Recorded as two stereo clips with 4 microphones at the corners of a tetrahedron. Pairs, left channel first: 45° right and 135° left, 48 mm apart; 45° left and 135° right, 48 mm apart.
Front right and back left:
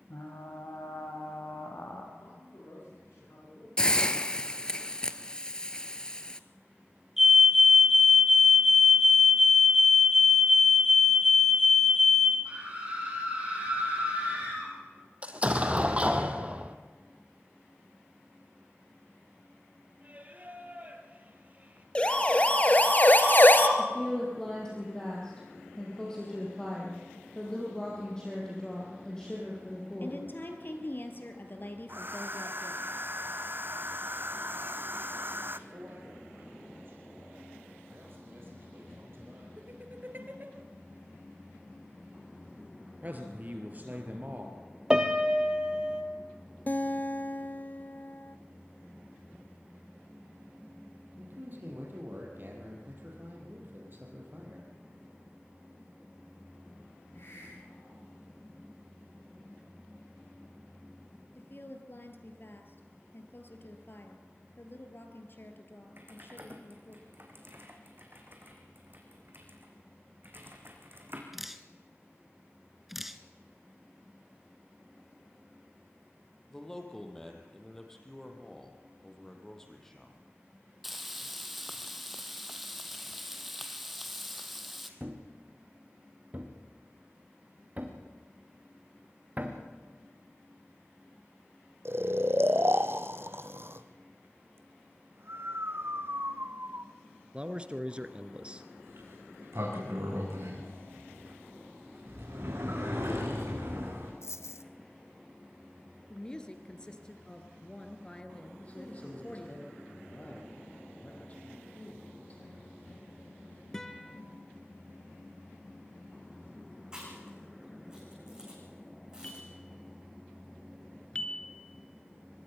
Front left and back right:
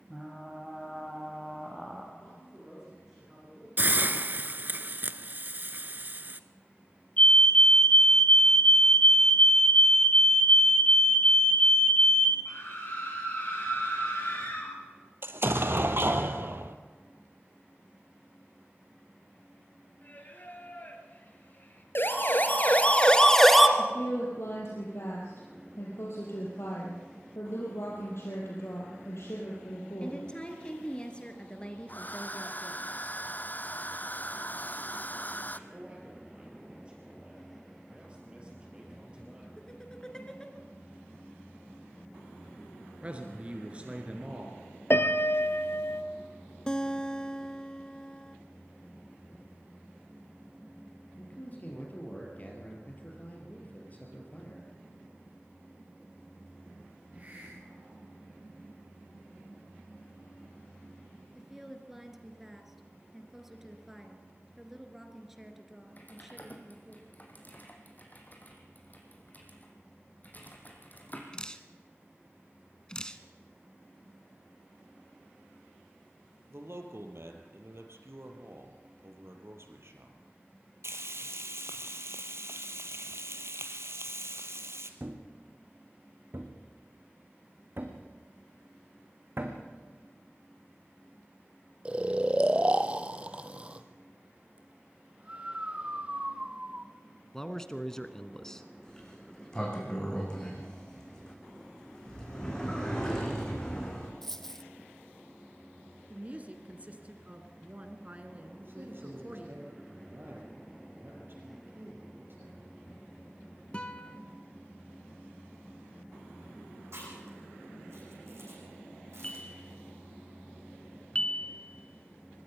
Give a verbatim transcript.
Her little rocking chair to drop and shiver for the pool. And in time came the answer of the lady from Philadelphia. Presently you will slay them all. He went to work gathering petrified wood for the supper fire. With blind to be fast, and closer to the fire, her little rocking chair to draw, and shiver from the pool. The local met in an obscure hall over a grocery shop. Flower stories are endless. Pocket door opening. The music consisted of one violin with accordion.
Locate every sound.
0.1 s frying: 50° right, 4.5 m
2.1 s a man speaking: 55° right, 9 m
3.8 s a hiss: 115° right, 0.8 m
7.2 s a fire alarm: 60° left, 2.5 m
12.4 s a scream: 75° left, 4 m
15.2 s an explosion: 165° right, 1.4 m
20.0 s singing: 85° left, 3 m
21.9 s a siren: 15° left, 2 m; by 23.7 s 50° right, 1.4 m
23.8 s a woman speaking: 30° left, 4 m
30.0 s a woman speaking: 20° right, 2 m
31.9 s a hair dryer: 95° left, 0.9 m
35.7 s a man speaking: 160° left, 3.5 m
39.6 s laughter: 110° left, 1.7 m
43.0 s a man speaking: 170° left, 1.7 m
44.9 s a piano: 60° left, 1.2 m
46.7 s a guitar: 20° right, 0.5 m
51.2 s a man speaking: 95° left, 4 m
57.1 s a hiss: 75° right, 9.5 m
61.4 s a woman speaking: 55° right, 2 m
66.0 s typing on a keyboard: 95° left, 3 m
71.3 s dripping: 60° left, 1.0 m
76.5 s a man speaking: 125° right, 3.5 m
80.8 s frying: 140° right, 1.7 m
85.0 s a thud: 170° right, 3 m
91.8 s snoring: 160° left, 1.1 m
97.3 s a man speaking: 110° left, 1.1 m
98.8 s a sliding door: 120° left, 5 m
104.2 s a dropped coin: 40° right, 0.9 m
106.1 s a woman speaking: 105° right, 1.7 m
108.6 s a man speaking: 105° right, 4 m
113.7 s a guitar: 20° left, 1.2 m
116.9 s chewing: 155° right, 8.5 m
119.2 s a bell: straight ahead, 1.1 m